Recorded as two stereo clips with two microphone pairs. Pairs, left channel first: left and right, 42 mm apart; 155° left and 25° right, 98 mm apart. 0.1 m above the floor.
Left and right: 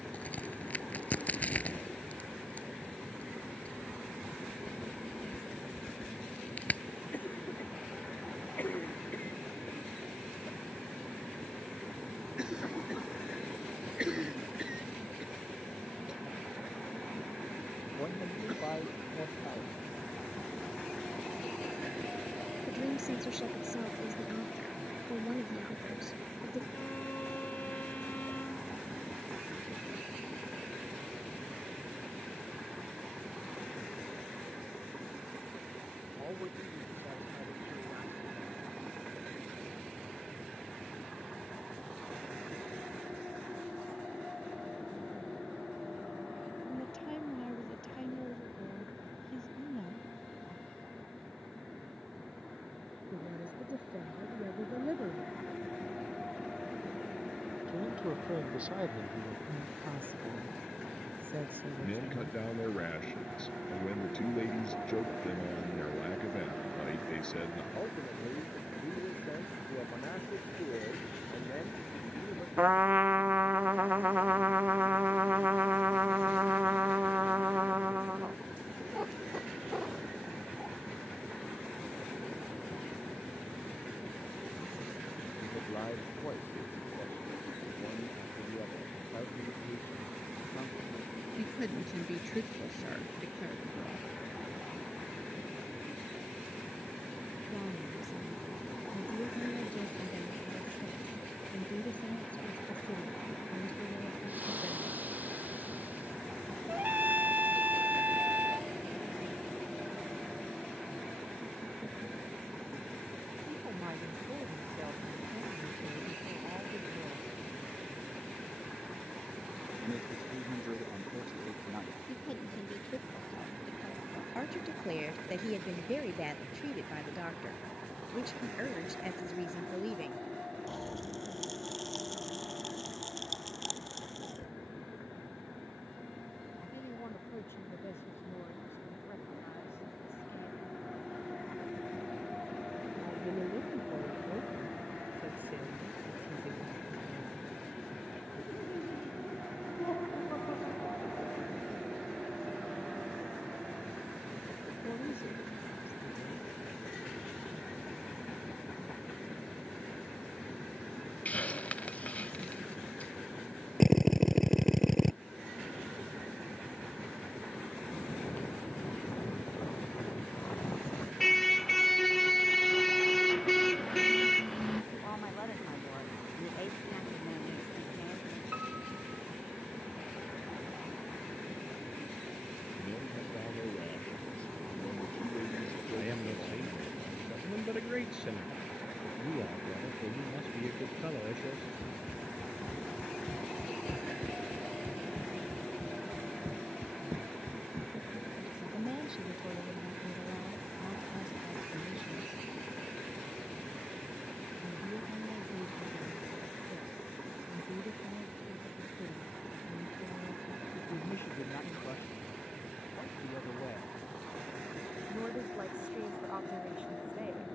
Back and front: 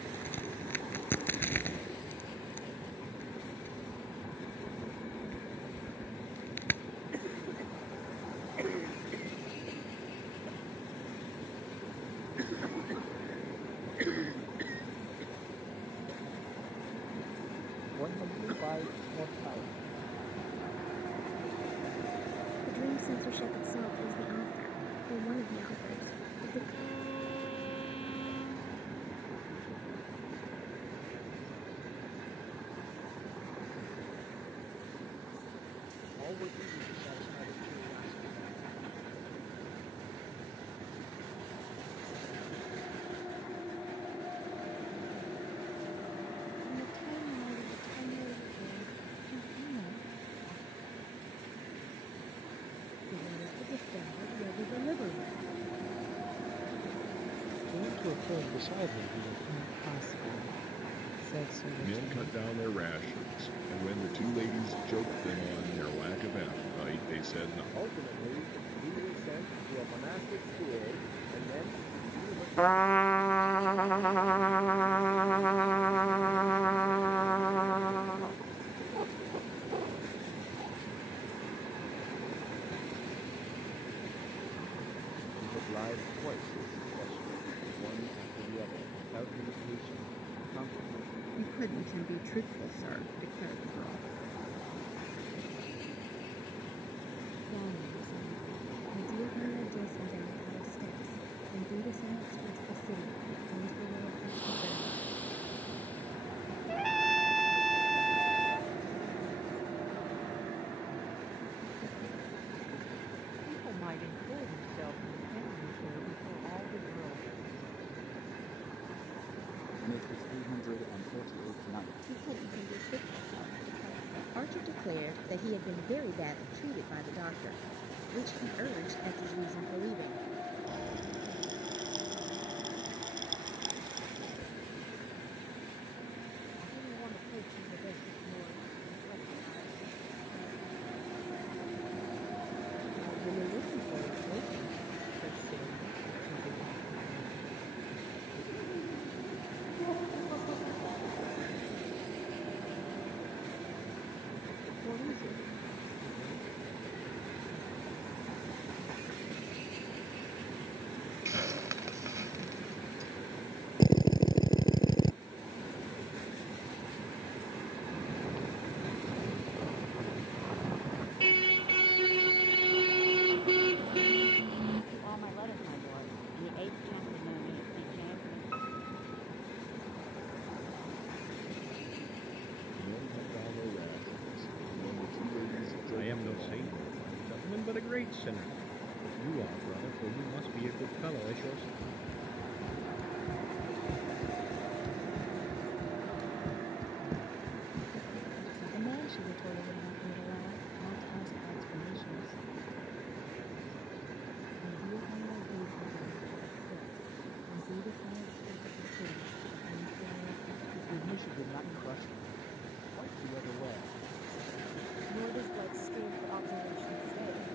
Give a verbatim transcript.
one hundred five point five. The dream censorship itself is the author, or one of the authors, of the all we're eating to satisfy the curiosity. Men cut down their rations, and when the two ladies joked them on their lack of appetite, they said nothing. Ultimately, we were sent to a monastic school, and then we have lied twice in succession, one after the other, without hesitation. Consequently, you couldn't and be truthful, sir, declared the girl. Wrong, Rosalind. My dear Harold Jason Van fell a steps, and through the silent streets of the city, and into a world past his birth. People might enjoy themselves in a family affair before all the world. When it was three hundred forty-eighth night. He couldn't and be truthful, sir, declared the girl. Archer declared that he had been very badly treated by the doctor, which he urged as his reason for leaving. Anyone approaching the vessel's moorings would have recognized that the pale girl. I've been a-looking for you, Hawkins, said Celia, repeating what I could know. What is it? Headache? To all my letters, my lord, and the eighth chapter known me as Saint James and... The men cut down their rations, and when the two ladies joked I am no saint, their... fine gentleman, but a great sinner. But you are, brother, for you must be a good fellow as yourself. A simple man, she retorted unhappily aloud, not to ask for explanations. My dear Harold Jason Van fell a steps, and through the silent streets of the city, and into a world past his The admission did not crush me. Quite the other way. Nor does blood stew for observance and stay.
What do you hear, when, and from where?
0.1 s a crack: 100° left
7.1 s a cough: 45° left
12.4 s a cough: 65° right
18.0 s a man speaking: 50° left
22.7 s a woman speaking: 155° right
26.7 s a violin: 135° left
36.2 s a man speaking: 65° right
46.7 s a woman speaking: 160° left
53.1 s a woman speaking: 105° right
57.7 s a man speaking: 35° right
59.5 s a woman speaking: 125° right
61.8 s a man speaking: 75° left
67.7 s a man speaking: 40° left
72.6 s a trumpet: 135° right
78.9 s a cat meowing: 5° right
85.4 s a man speaking: 65° left
91.4 s a woman speaking: 170° left
97.5 s a woman speaking: straight behind
98.9 s a woman speaking: 105° left
104.3 s frying: 135° right
106.7 s a trumpet: 115° right
113.5 s a woman speaking: 100° right
119.8 s a man speaking: 155° right
122.1 s a woman speaking: 25° left
124.3 s a woman speaking: 20° right
130.7 s a pop: straight ahead
136.7 s a man speaking: 100° left
143.0 s a woman speaking: 90° right
148.4 s laughter: 125° left
154.8 s a woman speaking: 85° left
161.2 s a hiss: 30° left
163.8 s a drill: 170° left
167.8 s snoring: 50° left
171.2 s a car horn: straight ahead
174.9 s a woman speaking: 125° left
178.5 s a piano: 140° right
182.8 s a man speaking: 130° left
185.9 s a man speaking: 140° right
191.8 s running footsteps: 40° right; by 197.9 s 90° right
198.4 s a woman speaking: 165° right
204.6 s a woman speaking: 55° right
210.8 s a man speaking: 105° left
215.1 s a woman speaking: 30° right